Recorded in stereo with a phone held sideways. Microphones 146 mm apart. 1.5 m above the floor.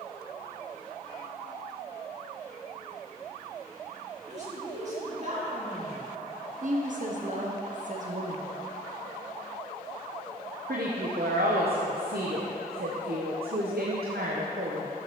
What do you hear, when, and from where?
4.3 s a woman speaking: 50° right (ahead or behind), 2 m
6.6 s a woman speaking: 55° right (ahead or behind), 0.8 m
10.7 s a woman speaking: 75° right (ahead or behind), 0.8 m